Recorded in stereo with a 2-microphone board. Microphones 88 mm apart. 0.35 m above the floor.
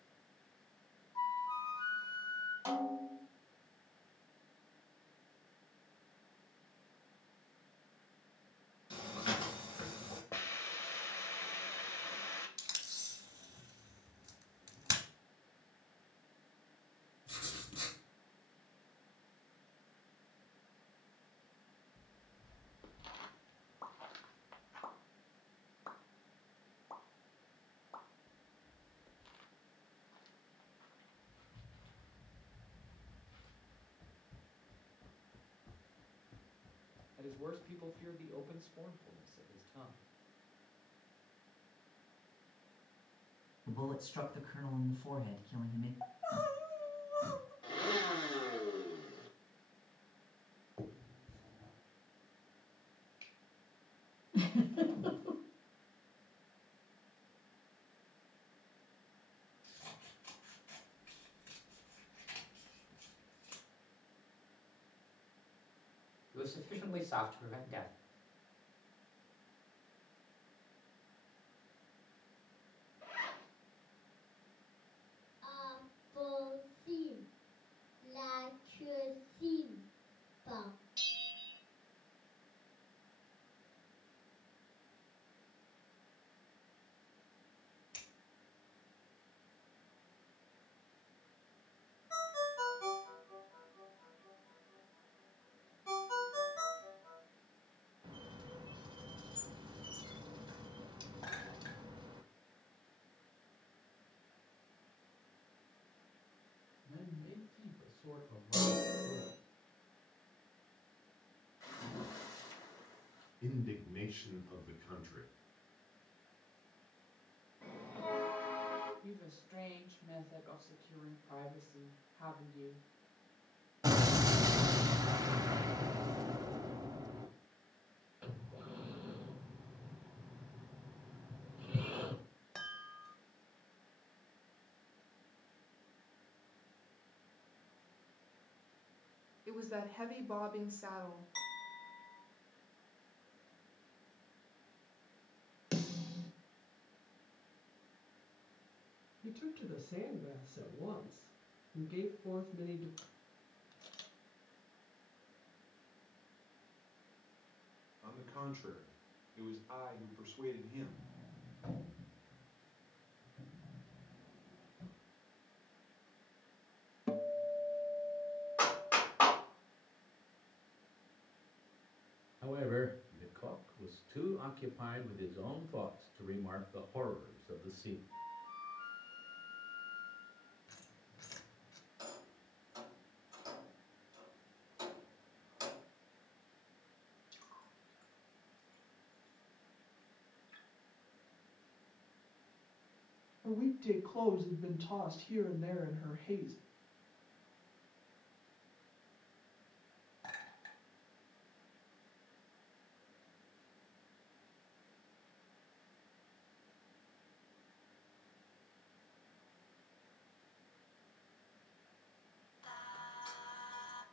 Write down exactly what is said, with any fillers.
At his worst, people feared the open scornfulness of his tongue. The bullet struck the colonel in the forehead, killing him in... It was sufficiently soft to prevent death. Impossible. La cuisine. Pas. Men may keep a sort of right. Indignation of the country. You've a strange method of securing privacy, haven't you? It was that heavy bobbing saddle. He took to the sand baths at once, and gave forth many... On the contrary, it was I who persuaded him. However, Lecoq was too occupied with his own thoughts to remark the horrors of the scene. Her weekday clothes had been tossed here and there in her haste.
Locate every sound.
1.1 s a flute: 60° left (ahead or behind), 0.6 m
2.6 s a snare drum: 25° right (ahead or behind), 1.6 m
8.9 s breathing: 80° left, 2 m
10.3 s a hiss: 30° left (ahead or behind), 0.7 m
12.6 s tape being pulled: 45° right (ahead or behind), 1.2 m
17.3 s writing: 80° left, 2.5 m
22.0 s footsteps: 50° left (ahead or behind), 1.3 m; by 24.8 s centre (ahead or behind), 1.2 m
23.8 s a pop: 40° left (ahead or behind), 0.8 m
28.3 s footsteps: 35° right (ahead or behind), 0.8 m; by 33.9 s 80° left, 2.5 m
34.0 s footsteps: 45° left (ahead or behind), 2.5 m
37.2 s a man speaking: 15° right (ahead or behind), 1.0 m
43.7 s a man speaking: 65° left (ahead or behind), 3 m
46.0 s crying: 30° left (ahead or behind), 0.6 m
47.6 s a blender: 70° left (ahead or behind), 2.0 m
50.8 s a finger snap: 35° right (ahead or behind), 1.7 m
54.3 s a giggle: 80° left, 2 m
59.6 s scissors: 25° left (ahead or behind), 1.6 m
66.3 s a man speaking: 30° left (ahead or behind), 2 m
73.0 s a zipper: 25° left (ahead or behind), 1.3 m
75.4 s singing: 65° left (ahead or behind), 2 m
81.0 s a bell: 55° right (ahead or behind), 0.7 m
87.9 s scissors: 65° left (ahead or behind), 1.7 m
92.1 s a ringtone: 35° left (ahead or behind), 1.6 m
98.0 s a squeak: 70° right (ahead or behind), 0.7 m
101.2 s a clink: 50° left (ahead or behind), 2 m
106.8 s a man speaking: 65° left (ahead or behind), 2.5 m
108.5 s a chime: 50° left (ahead or behind), 1.5 m
111.6 s a splash: 40° left (ahead or behind), 2 m
113.4 s a man speaking: 20° left (ahead or behind), 2.5 m
117.6 s a bell: 20° left (ahead or behind), 1.0 m
119.0 s a woman speaking: 30° left (ahead or behind), 1.9 m
123.8 s an explosion: 45° right (ahead or behind), 0.5 m
128.2 s breathing: 15° right (ahead or behind), 0.8 m
132.6 s a chime: 5° left (ahead or behind), 0.7 m
139.5 s a woman speaking: 20° right (ahead or behind), 0.8 m
141.3 s a clink: 70° left (ahead or behind), 2.5 m
145.7 s a snare drum: 5° left (ahead or behind), 1.1 m
149.2 s a woman speaking: 75° left (ahead or behind), 2.5 m
153.0 s a camera shutter: 50° left (ahead or behind), 0.6 m
158.0 s a man speaking: 25° right (ahead or behind), 0.9 m
160.9 s a sliding door: 20° left (ahead or behind), 2 m
167.1 s a guitar: centre (ahead or behind), 0.6 m
168.6 s a clap: 20° left (ahead or behind), 1.6 m
172.4 s a man speaking: 30° right (ahead or behind), 1.3 m
178.1 s a flute: 60° left (ahead or behind), 2.5 m
180.7 s a squeak: 45° left (ahead or behind), 0.5 m
182.0 s a rattle: 45° right (ahead or behind), 1.1 m
187.3 s a splash: 65° left (ahead or behind), 2.0 m
193.4 s a woman speaking: 25° left (ahead or behind), 1.8 m
200.2 s a clink: 60° left (ahead or behind), 1.2 m
212.6 s singing: 70° left (ahead or behind), 0.6 m